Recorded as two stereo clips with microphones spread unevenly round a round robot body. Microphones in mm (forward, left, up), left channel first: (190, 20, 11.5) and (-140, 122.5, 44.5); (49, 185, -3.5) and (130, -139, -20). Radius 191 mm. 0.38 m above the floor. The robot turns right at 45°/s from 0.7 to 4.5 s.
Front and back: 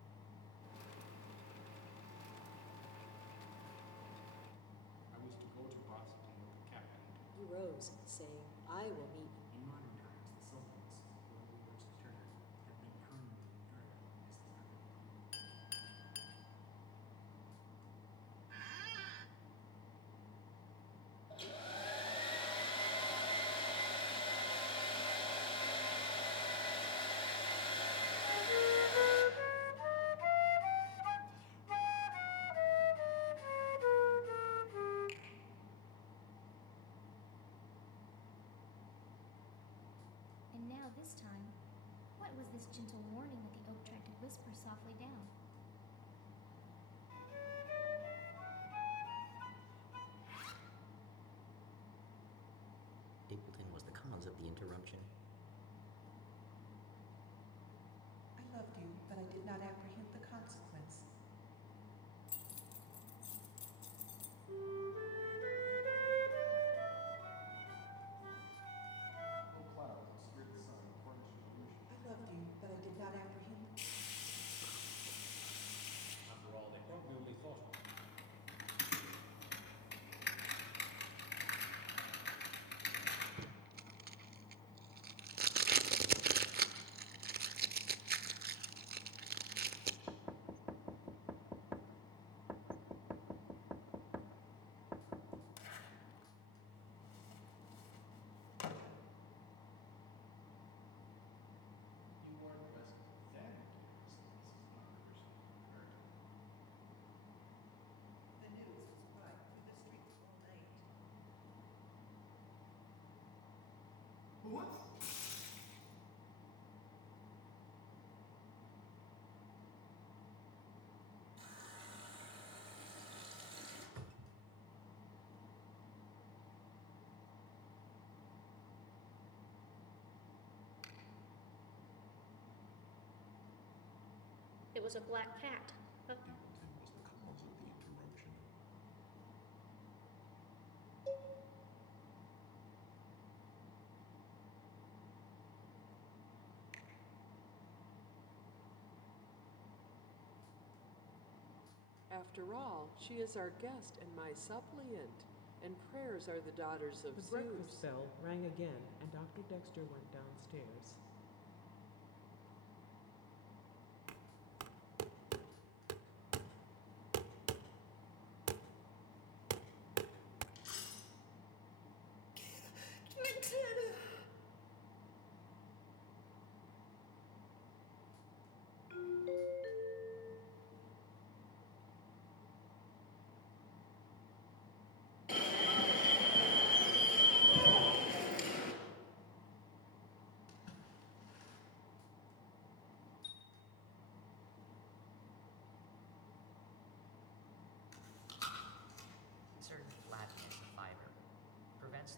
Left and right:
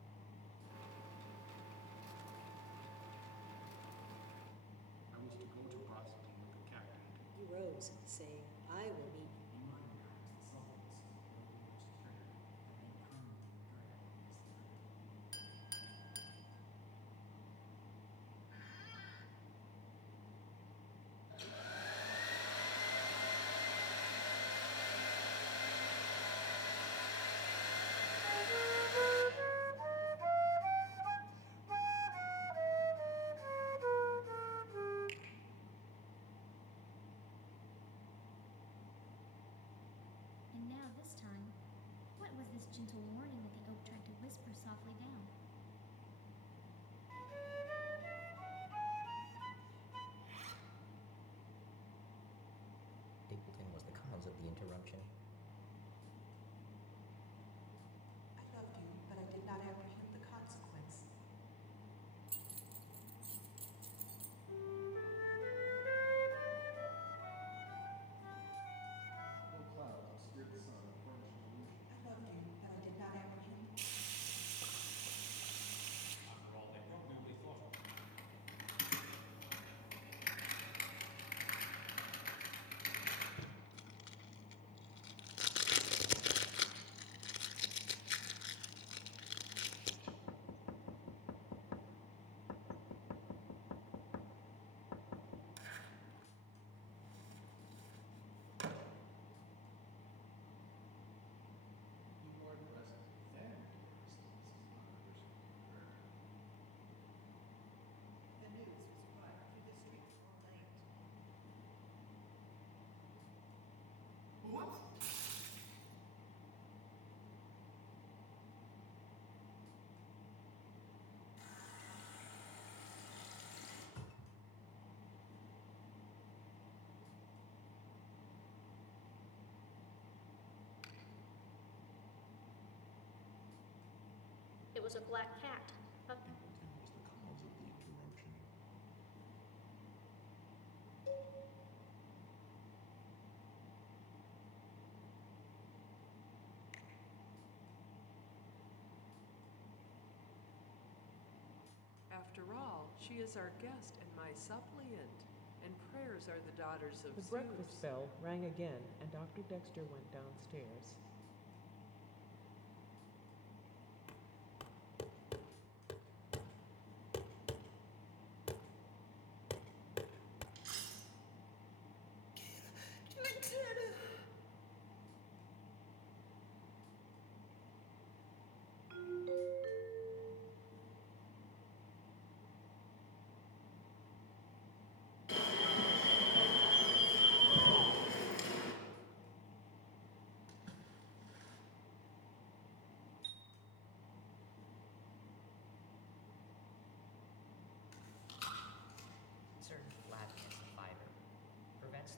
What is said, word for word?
I was to go to Boston with the captain. You rose, saying, I will meet you. In modern times, the Sultans, the most assertive, have been permanently declared as the And now this time, what was this gentle warning that the oak tried to whisper softly down? Stapleton was the cause of the interruption. I loved you, but I did not apprehend the consequence. The sun furnished an illusion. I loved you, but I did not apprehend. After all, they probably thought of. What? It was a black cat. Huh? Stapleton was the cause of the interruption. After all, she is our guest and my suppliant, and prayers are the daughters of Zeus. The breakfast bell rang again, and Doctor Dexter went downstairs. Certain flatness of fiber prevents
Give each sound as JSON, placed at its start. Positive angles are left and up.
{"t": 5.1, "sound": "a man speaking", "azimuth_deg": -40, "distance_m": 4.0}
{"t": 7.3, "sound": "a woman speaking", "azimuth_deg": -65, "distance_m": 1.4}
{"t": 9.5, "sound": "a man speaking", "azimuth_deg": 70, "distance_m": 5.5}
{"t": 15.3, "sound": "a clink", "azimuth_deg": 25, "distance_m": 2.5}
{"t": 18.5, "sound": "a squeak", "azimuth_deg": 165, "distance_m": 0.6}
{"t": 21.3, "sound": "a hair dryer", "azimuth_deg": 60, "distance_m": 3.5}
{"t": 28.2, "sound": "a flute", "azimuth_deg": 5, "distance_m": 0.7}
{"t": 35.1, "sound": "a finger snap", "azimuth_deg": -70, "distance_m": 5.5}
{"t": 40.5, "sound": "a woman speaking", "azimuth_deg": 45, "distance_m": 2.5}
{"t": 47.1, "sound": "a flute", "azimuth_deg": 15, "distance_m": 2.5}
{"t": 50.2, "sound": "a zipper", "azimuth_deg": -15, "distance_m": 1.9}
{"t": 53.3, "sound": "a man speaking", "azimuth_deg": 145, "distance_m": 1.2}
{"t": 58.4, "sound": "a woman speaking", "azimuth_deg": 100, "distance_m": 2.5}
{"t": 62.3, "sound": "keys jangling", "azimuth_deg": 0, "distance_m": 2.5}
{"t": 64.5, "sound": "a flute", "azimuth_deg": 90, "distance_m": 4.0}
{"t": 69.5, "sound": "a man speaking", "azimuth_deg": -20, "distance_m": 3.0}
{"t": 71.9, "sound": "a woman speaking", "azimuth_deg": 80, "distance_m": 9.0}
{"t": 73.8, "sound": "frying", "azimuth_deg": -75, "distance_m": 8.5}
{"t": 76.3, "sound": "a man speaking", "azimuth_deg": 85, "distance_m": 6.5}
{"t": 77.7, "sound": "typing on a keyboard", "azimuth_deg": 40, "distance_m": 3.5}
{"t": 83.4, "sound": "tape being pulled", "azimuth_deg": 120, "distance_m": 1.0}
{"t": 90.1, "sound": "knocking", "azimuth_deg": 75, "distance_m": 1.2}
{"t": 95.6, "sound": "a zipper", "azimuth_deg": -25, "distance_m": 2.0}
{"t": 102.2, "sound": "a man speaking", "azimuth_deg": -15, "distance_m": 9.0}
{"t": 108.4, "sound": "a woman speaking", "azimuth_deg": -40, "distance_m": 9.0}
{"t": 114.4, "sound": "breaking glass", "azimuth_deg": -70, "distance_m": 8.5}
{"t": 121.4, "sound": "a running tap", "azimuth_deg": 85, "distance_m": 5.0}
{"t": 124.0, "sound": "a cupboard door", "azimuth_deg": 125, "distance_m": 1.8}
{"t": 130.8, "sound": "a finger snap", "azimuth_deg": 65, "distance_m": 3.5}
{"t": 134.8, "sound": "a woman speaking", "azimuth_deg": 105, "distance_m": 1.6}
{"t": 136.2, "sound": "a man speaking", "azimuth_deg": 40, "distance_m": 3.5}
{"t": 141.1, "sound": "a cowbell", "azimuth_deg": 65, "distance_m": 3.5}
{"t": 146.7, "sound": "a finger snap", "azimuth_deg": 95, "distance_m": 3.0}
{"t": 152.1, "sound": "a woman speaking", "azimuth_deg": 85, "distance_m": 1.1}
{"t": 157.2, "sound": "a woman speaking", "azimuth_deg": 15, "distance_m": 1.1}
{"t": 164.1, "sound": "knocking", "azimuth_deg": 170, "distance_m": 0.6}
{"t": 170.6, "sound": "a dropped coin", "azimuth_deg": -60, "distance_m": 3.0}
{"t": 172.4, "sound": "a sneeze", "azimuth_deg": 45, "distance_m": 2.0}
{"t": 178.9, "sound": "a doorbell", "azimuth_deg": -65, "distance_m": 3.0}
{"t": 185.3, "sound": "an alarm", "azimuth_deg": 50, "distance_m": 4.5}
{"t": 190.5, "sound": "a splash", "azimuth_deg": -20, "distance_m": 6.0}
{"t": 193.2, "sound": "a chime", "azimuth_deg": -70, "distance_m": 1.8}
{"t": 197.9, "sound": "chewing", "azimuth_deg": 65, "distance_m": 7.0}
{"t": 199.6, "sound": "a man speaking", "azimuth_deg": 110, "distance_m": 1.7}